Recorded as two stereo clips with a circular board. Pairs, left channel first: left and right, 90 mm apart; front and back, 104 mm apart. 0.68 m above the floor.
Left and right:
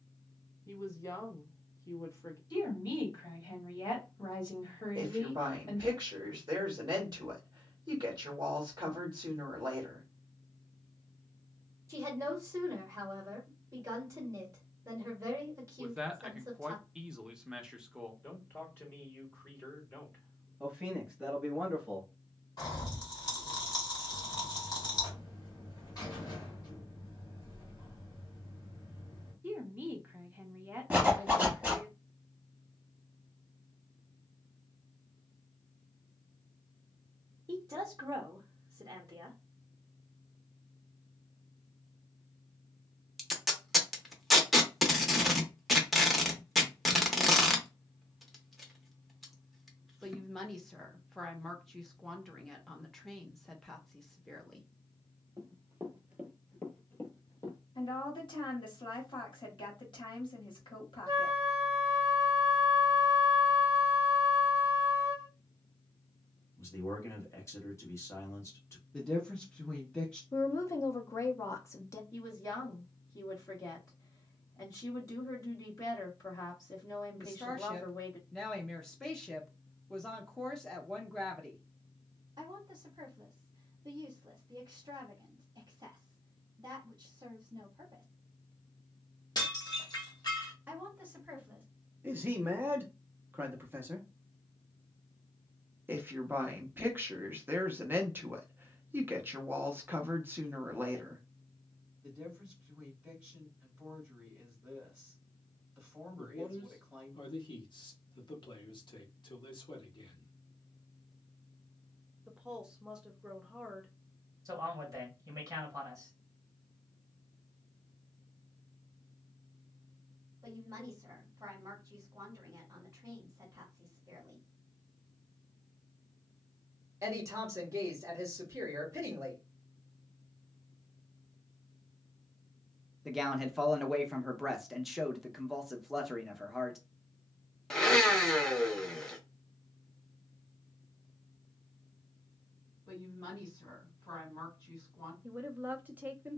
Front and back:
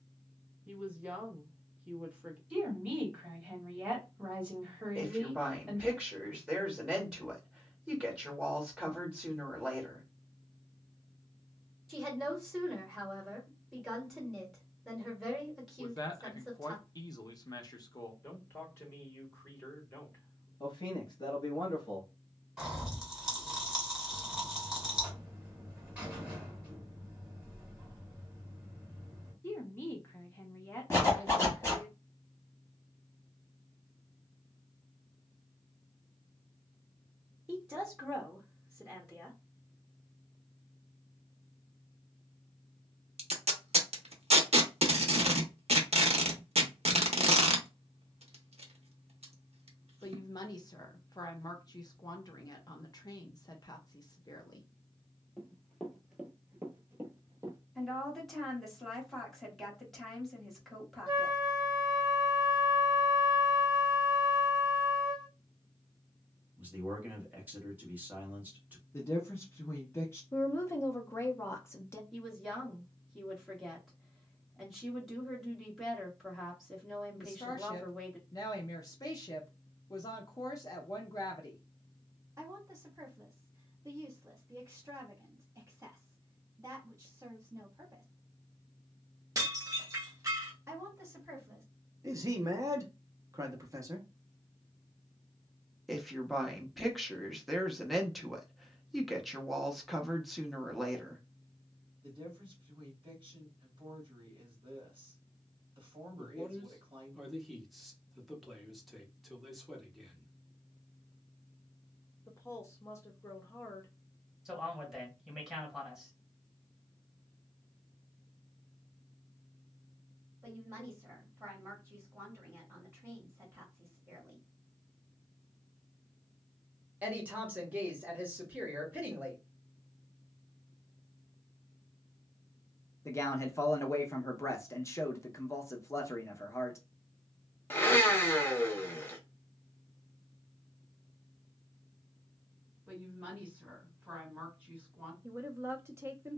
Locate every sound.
0.7 s a woman speaking: 115° left, 0.8 m
2.5 s a woman speaking: 110° left, 1.5 m
5.0 s a woman speaking: 95° right, 0.9 m
11.9 s a woman speaking: 90° right, 1.0 m
15.8 s a man speaking: 15° right, 0.5 m
18.2 s a man speaking: 40° left, 1.2 m
20.6 s a man speaking: 15° right, 0.8 m
22.6 s a pop: 100° left, 1.7 m
24.1 s a buzzer: 110° left, 1.5 m
29.4 s a woman speaking: 40° right, 0.5 m
30.9 s a zipper: 35° right, 1.2 m
37.5 s a woman speaking: 100° right, 0.8 m
43.2 s tape being pulled: straight behind, 0.6 m
50.0 s a woman speaking: 5° left, 0.7 m
55.4 s running footsteps: 75° right, 0.9 m; by 57.6 s 125° left, 1.0 m
57.8 s a woman speaking: 90° left, 1.2 m
61.1 s a flute: 140° right, 0.7 m
66.6 s a man speaking: 120° left, 1.2 m
68.9 s a woman speaking: 20° left, 0.6 m
70.3 s a woman speaking: 50° left, 0.6 m
72.1 s a woman speaking: 95° left, 1.0 m
77.2 s a woman speaking: 10° left, 0.5 m
82.4 s a woman speaking: 120° right, 0.9 m
89.3 s dishes clattering: 125° left, 1.0 m
90.7 s a woman speaking: 145° right, 1.2 m
92.0 s a man speaking: 145° right, 0.6 m
95.9 s a woman speaking: 90° right, 0.6 m
102.0 s a woman speaking: 175° right, 1.2 m
106.2 s a man speaking: 90° left, 0.9 m
112.3 s a woman speaking: 20° right, 0.7 m
114.5 s a man speaking: 95° right, 1.3 m
120.4 s a woman speaking: 125° right, 1.1 m
127.0 s a woman speaking: 115° right, 1.0 m
133.1 s a man speaking: 5° right, 0.6 m
137.7 s a blender: 15° left, 0.6 m
142.9 s a woman speaking: 115° left, 1.5 m
145.2 s a woman speaking: 140° right, 0.5 m